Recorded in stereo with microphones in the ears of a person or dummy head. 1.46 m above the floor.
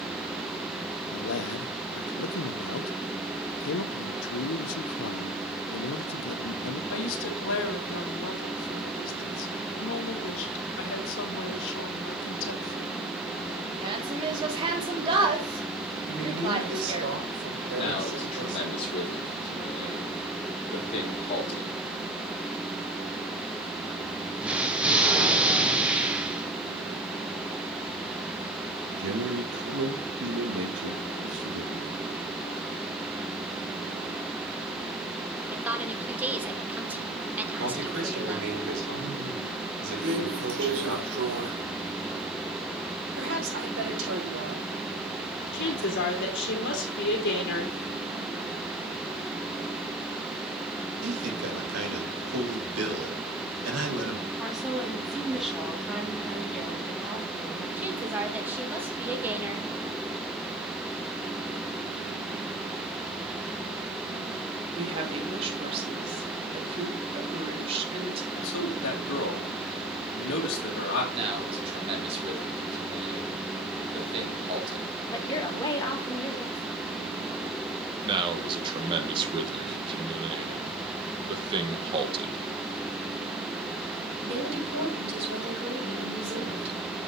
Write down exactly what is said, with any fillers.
The lad, after looking about, came upon a tree which he climbed in order to get under. I used to admire it when I was watching from a distance. I only wished I had someone to show me the contempt for me. Handsome is as handsome does, replied the sparrow. Now it's a tremendous rhythm. The thing halted. Henry could hear nature swimming. I thought in a few days I could come to you and ask you for your love. Is it good to close your shop drawer? Perhaps I had better tell you. Chances are that she must be a gainer. You think I'm a kind of holy bill, and I let him. Marcella had seen Michelle time and time again. Chances are that she must be a gainer. We have English horses, and food, and Irish, and so did that girl. You notice that her eye now is a tremendous rhythm. The thing halted. But you're way off in your rhythm. Now it was a tremendous rhythm continuing. The thing halted. They report it is where the radio resumed.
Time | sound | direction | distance
1.1 | a man speaking | 75° left (ahead or behind) | 0.8 m
6.9 | a woman speaking | 75° left (ahead or behind) | 1.9 m
13.8 | a woman speaking | 25° right (ahead or behind) | 3 m
16.1 | a man speaking | 70° right (ahead or behind) | 5.5 m
17.8 | a man speaking | 40° left (ahead or behind) | 3 m
24.4 | an explosion | 10° right (ahead or behind) | 1.2 m
29.0 | a man speaking | 75° right (ahead or behind) | 1.4 m
35.5 | a woman speaking | 10° right (ahead or behind) | 1.6 m
37.6 | a man speaking | 65° right (ahead or behind) | 5 m
40.0 | a drawer | 70° right (ahead or behind) | 2 m
43.1 | a woman speaking | 75° right (ahead or behind) | 5.5 m
45.5 | a woman speaking | 60° left (ahead or behind) | 1.8 m
51.0 | a man speaking | 90° right | 3 m
54.4 | a woman speaking | centre (ahead or behind) | 3 m
57.8 | a woman speaking | 10° right (ahead or behind) | 1.8 m
64.7 | a woman speaking | 30° right (ahead or behind) | 2.5 m
68.4 | a man speaking | 60° left (ahead or behind) | 2 m
71.1 | a man speaking | 35° right (ahead or behind) | 4 m
75.1 | a woman speaking | 20° left (ahead or behind) | 2.5 m
78.0 | a man speaking | 25° right (ahead or behind) | 1.6 m
84.2 | a woman speaking | 30° right (ahead or behind) | 6 m